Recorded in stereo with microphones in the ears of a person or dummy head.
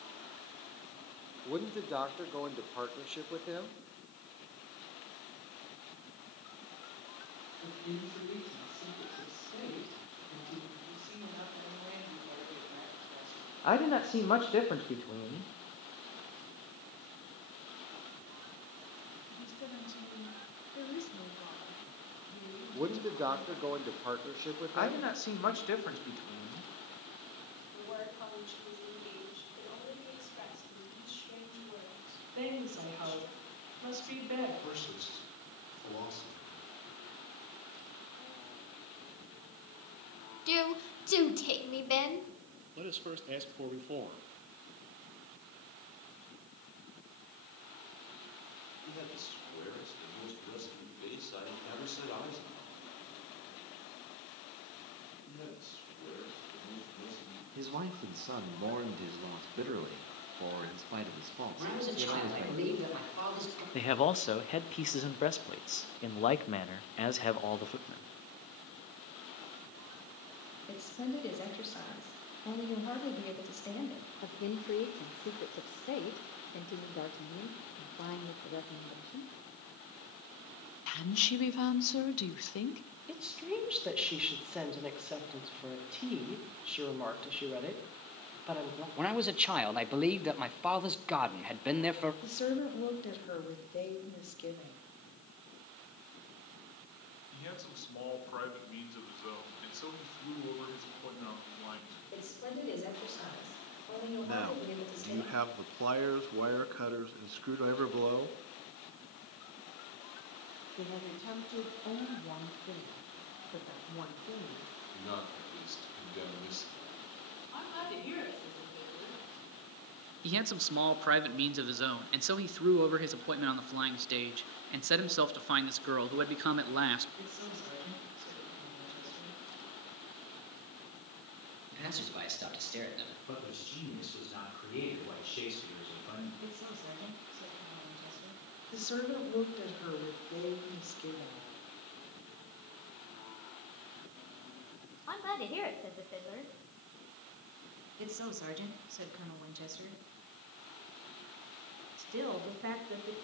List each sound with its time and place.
1.4 s a man speaking: 5° right (ahead or behind), 0.8 m
7.6 s a woman speaking: 85° left, 5 m
10.8 s a woman speaking: 50° right (ahead or behind), 4.5 m
13.6 s a man speaking: 35° left (ahead or behind), 1.0 m
19.3 s a woman speaking: 65° left (ahead or behind), 2.5 m
22.7 s a man speaking: 20° right (ahead or behind), 1.1 m
24.7 s a man speaking: 65° left (ahead or behind), 1.9 m
27.7 s a woman speaking: 65° left (ahead or behind), 6.5 m
32.4 s a woman speaking: 85° right, 6 m
34.6 s a man speaking: 80° left, 6.5 m
40.5 s a woman speaking: 80° left, 1.6 m
42.8 s a man speaking: 40° right (ahead or behind), 1.0 m
48.9 s a man speaking: 90° left, 5 m
55.3 s a man speaking: 70° left (ahead or behind), 7.5 m
57.5 s a man speaking: 45° right (ahead or behind), 1.1 m
61.6 s a man speaking: 75° right (ahead or behind), 5 m
63.7 s a man speaking: 35° left (ahead or behind), 0.7 m
70.7 s a woman speaking: 20° left (ahead or behind), 2.5 m
74.2 s a woman speaking: 45° left (ahead or behind), 0.6 m
80.9 s a woman speaking: 70° left (ahead or behind), 0.9 m
83.1 s a woman speaking: 5° right (ahead or behind), 2.5 m
89.0 s a man speaking: 5° right (ahead or behind), 0.7 m
92.2 s a woman speaking: 45° left (ahead or behind), 2.5 m
97.3 s a man speaking: 75° left (ahead or behind), 2.5 m
102.1 s a woman speaking: 55° left (ahead or behind), 6.5 m
104.2 s a man speaking: 80° right, 0.8 m
110.8 s a woman speaking: 65° left (ahead or behind), 1.7 m
114.9 s a man speaking: 60° left (ahead or behind), 4.5 m
117.5 s a woman speaking: 60° left (ahead or behind), 5.5 m
120.2 s a man speaking: 65° right (ahead or behind), 0.6 m
127.2 s a woman speaking: 70° right (ahead or behind), 7.5 m
131.7 s a man speaking: 50° right (ahead or behind), 2.5 m
133.3 s a man speaking: 85° left, 5 m
136.4 s a woman speaking: 85° right, 1.9 m
138.7 s a woman speaking: 65° left (ahead or behind), 3.5 m
145.1 s a woman speaking: 15° left (ahead or behind), 1.3 m
148.0 s a woman speaking: 65° right (ahead or behind), 1.6 m
152.0 s a woman speaking: 60° right (ahead or behind), 1.6 m